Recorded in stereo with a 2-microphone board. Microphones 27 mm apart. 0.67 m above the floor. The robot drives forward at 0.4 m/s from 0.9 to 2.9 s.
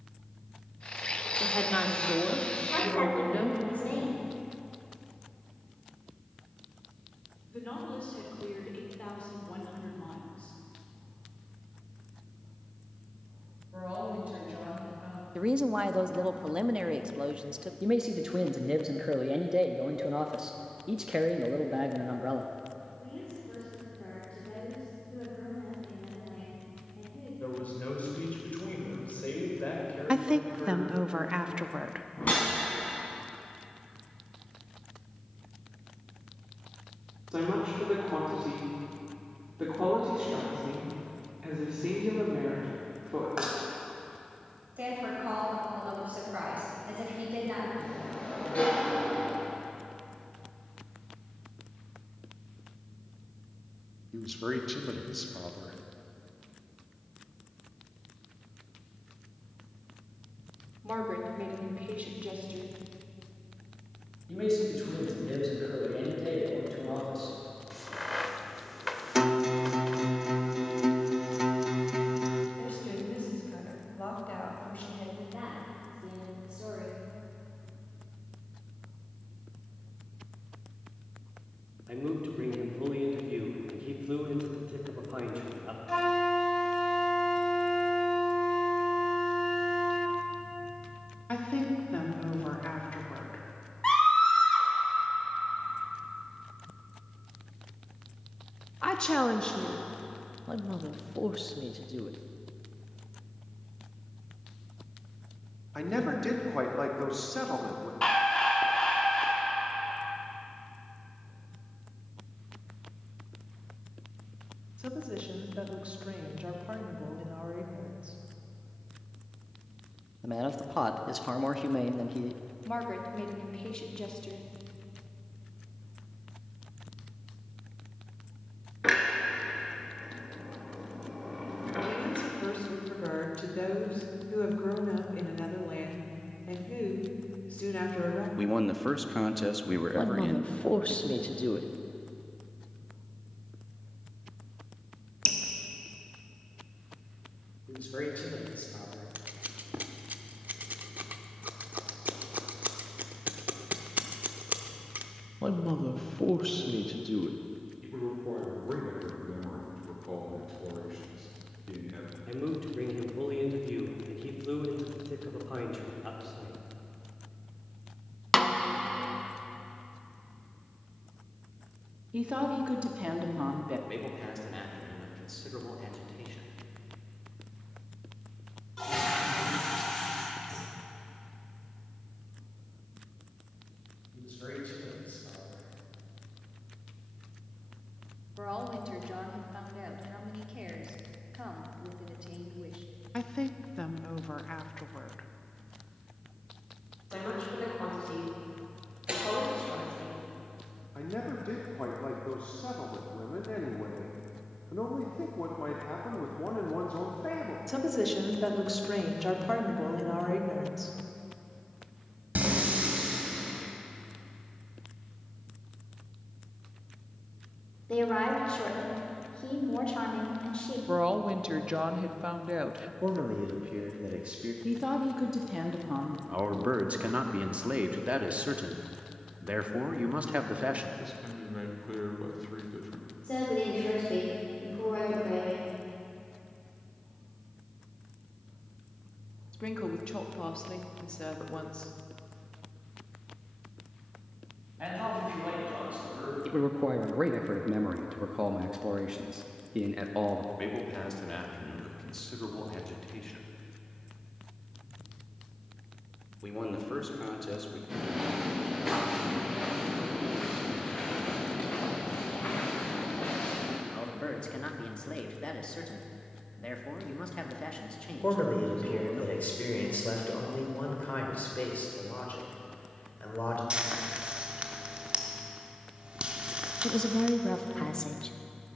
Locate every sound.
1.4 s a woman speaking: 40° left (ahead or behind), 1.3 m; by 3.6 s 60° left (ahead or behind), 1.0 m
2.7 s a woman speaking: 70° left (ahead or behind), 2.5 m
7.5 s a woman speaking: 55° left (ahead or behind), 2.5 m
13.7 s a woman speaking: 60° right (ahead or behind), 4 m
15.3 s a woman speaking: 35° right (ahead or behind), 0.6 m
17.8 s a man speaking: 25° right (ahead or behind), 0.6 m
23.0 s a woman speaking: 50° left (ahead or behind), 2 m
27.4 s a man speaking: 70° left (ahead or behind), 2.5 m
30.1 s a woman speaking: 35° right (ahead or behind), 0.6 m
32.2 s a whoosh: 60° left (ahead or behind), 3.5 m
37.3 s a woman speaking: 30° right (ahead or behind), 1.7 m
43.4 s a rattle: 30° right (ahead or behind), 3 m
44.8 s a woman speaking: 75° right (ahead or behind), 4 m
47.8 s a sliding door: 55° left (ahead or behind), 4 m
54.1 s a man speaking: centre (ahead or behind), 1.1 m
60.8 s a woman speaking: 65° right (ahead or behind), 1.6 m
64.3 s a man speaking: 10° left (ahead or behind), 3.5 m
67.7 s a crack: centre (ahead or behind), 0.6 m
69.2 s a guitar: 15° right (ahead or behind), 0.6 m
72.6 s a woman speaking: 70° left (ahead or behind), 3 m
75.2 s a woman speaking: 40° right (ahead or behind), 1.7 m
81.9 s a man speaking: 50° right (ahead or behind), 1.8 m
85.9 s a flute: 15° left (ahead or behind), 0.9 m
91.3 s a woman speaking: 55° left (ahead or behind), 1.5 m
93.8 s a scream: 30° left (ahead or behind), 2.5 m
98.8 s a woman speaking: 30° left (ahead or behind), 0.6 m
100.5 s a man speaking: 5° right (ahead or behind), 0.6 m
105.8 s a man speaking: centre (ahead or behind), 1.2 m
108.0 s a scream: 30° left (ahead or behind), 1.2 m
114.8 s a woman speaking: 50° right (ahead or behind), 1.3 m
120.2 s a man speaking: 10° right (ahead or behind), 0.7 m
122.7 s a woman speaking: 30° left (ahead or behind), 1.3 m
128.8 s a clunk: 5° right (ahead or behind), 2.5 m
131.8 s a woman speaking: 60° left (ahead or behind), 1.6 m
138.4 s a man speaking: centre (ahead or behind), 0.6 m
140.0 s a man speaking: 45° left (ahead or behind), 0.7 m
145.2 s dripping: 40° left (ahead or behind), 1.2 m
147.7 s a man speaking: 65° left (ahead or behind), 2 m
149.2 s scissors: 80° right, 0.5 m
155.4 s a man speaking: 10° left (ahead or behind), 0.7 m
157.8 s a man speaking: 5° right (ahead or behind), 1.5 m
162.3 s a man speaking: 5° right (ahead or behind), 1.8 m
168.3 s a snare drum: 10° left (ahead or behind), 0.9 m
172.1 s a woman speaking: 50° right (ahead or behind), 1.1 m
173.9 s a man speaking: 5° left (ahead or behind), 1.8 m
178.8 s a toilet flushing: 15° left (ahead or behind), 1.9 m
184.1 s a man speaking: 65° left (ahead or behind), 4 m
188.4 s a woman speaking: 35° right (ahead or behind), 1.4 m
193.1 s a woman speaking: 25° left (ahead or behind), 0.6 m
197.1 s a woman speaking: 40° left (ahead or behind), 4 m
199.1 s tearing paper: 40° right (ahead or behind), 3 m
200.9 s a man speaking: 60° left (ahead or behind), 1.0 m
207.7 s a woman speaking: 5° right (ahead or behind), 1.4 m
212.3 s breathing: 80° right, 1.8 m
217.9 s a woman speaking: 40° left (ahead or behind), 1.9 m
220.9 s a woman speaking: 35° right (ahead or behind), 0.6 m
223.0 s a man speaking: 50° right (ahead or behind), 0.8 m
224.6 s a woman speaking: 15° right (ahead or behind), 0.8 m
226.3 s a man speaking: 55° right (ahead or behind), 0.8 m
231.0 s a man speaking: centre (ahead or behind), 1.4 m
233.2 s a woman speaking: 55° left (ahead or behind), 1.9 m
239.5 s a woman speaking: 35° left (ahead or behind), 1.0 m
244.8 s a man speaking: 60° right (ahead or behind), 4 m
246.4 s a man speaking: 25° right (ahead or behind), 0.6 m
250.6 s a man speaking: 15° left (ahead or behind), 1.4 m
256.4 s a man speaking: 5° left (ahead or behind), 1.5 m
257.9 s footsteps: 10° right (ahead or behind), 4.5 m; by 263.8 s 75° left (ahead or behind), 3 m
263.9 s a man speaking: 35° left (ahead or behind), 1.2 m
268.2 s a man speaking: 70° left (ahead or behind), 2 m
273.7 s frying: 40° right (ahead or behind), 0.9 m
276.8 s a woman speaking: 25° left (ahead or behind), 0.6 m